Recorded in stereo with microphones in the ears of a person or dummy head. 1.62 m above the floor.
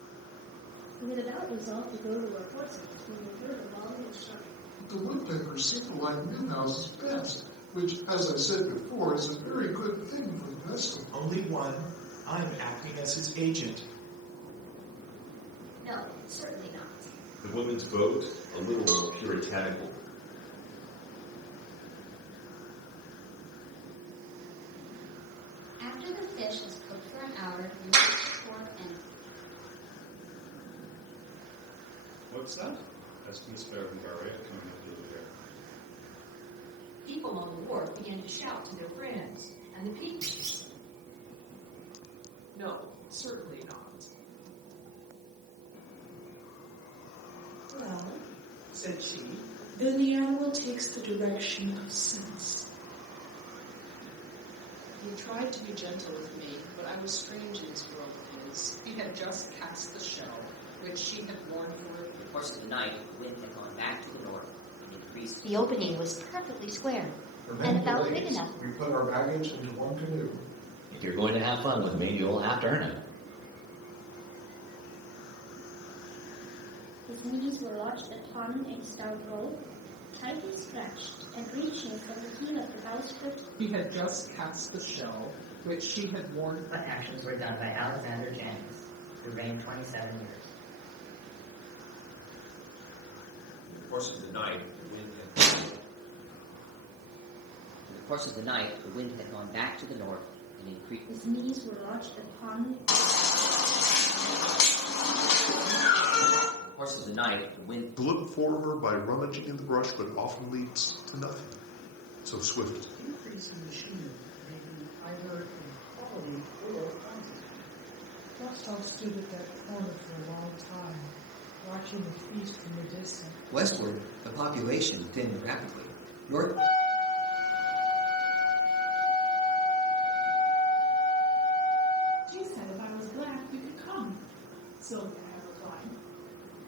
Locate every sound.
1.0 s a woman speaking: 5° right (ahead or behind), 0.8 m; by 4.5 s 60° right (ahead or behind), 1.5 m
4.8 s a man speaking: 50° left (ahead or behind), 2.0 m
11.1 s a man speaking: 80° right, 1.4 m
15.8 s a woman speaking: 70° right (ahead or behind), 2.5 m
17.4 s a man speaking: 50° left (ahead or behind), 1.6 m
18.9 s a cowbell: 60° right (ahead or behind), 2.5 m
25.8 s a woman speaking: 55° right (ahead or behind), 1.9 m
27.9 s a clap: 60° right (ahead or behind), 1.1 m
32.3 s a man speaking: 55° right (ahead or behind), 0.8 m
37.0 s a woman speaking: 55° right (ahead or behind), 2.5 m
40.2 s a clunk: 20° right (ahead or behind), 0.9 m
42.5 s a woman speaking: 60° right (ahead or behind), 1.0 m
47.7 s a woman speaking: 55° right (ahead or behind), 2.5 m
49.8 s a woman speaking: 65° right (ahead or behind), 2 m
55.0 s a woman speaking: 65° right (ahead or behind), 1.4 m
58.9 s a woman speaking: 55° right (ahead or behind), 1.1 m
62.1 s a man speaking: 35° left (ahead or behind), 0.8 m
65.4 s a woman speaking: 5° left (ahead or behind), 0.7 m
67.5 s a man speaking: 55° right (ahead or behind), 1.1 m
70.9 s a man speaking: 20° right (ahead or behind), 1.0 m
77.1 s a woman speaking: 30° right (ahead or behind), 0.9 m
83.6 s a woman speaking: 60° right (ahead or behind), 0.5 m
86.7 s a man speaking: 50° right (ahead or behind), 2.5 m
93.7 s a man speaking: 55° left (ahead or behind), 1.1 m
95.4 s a whoosh: 35° right (ahead or behind), 1.1 m
97.9 s a man speaking: 30° right (ahead or behind), 0.5 m
101.1 s a woman speaking: 45° right (ahead or behind), 1.6 m
102.9 s a baby crying: 60° left (ahead or behind), 0.9 m
106.6 s a man speaking: 60° left (ahead or behind), 1.3 m
108.0 s a man speaking: 65° left (ahead or behind), 0.6 m
113.0 s a man speaking: 45° right (ahead or behind), 2.5 m
118.4 s a woman speaking: 5° right (ahead or behind), 0.7 m
123.5 s a man speaking: 60° right (ahead or behind), 0.9 m
126.6 s a trumpet: 30° left (ahead or behind), 1.9 m
132.3 s a woman speaking: 35° right (ahead or behind), 2.5 m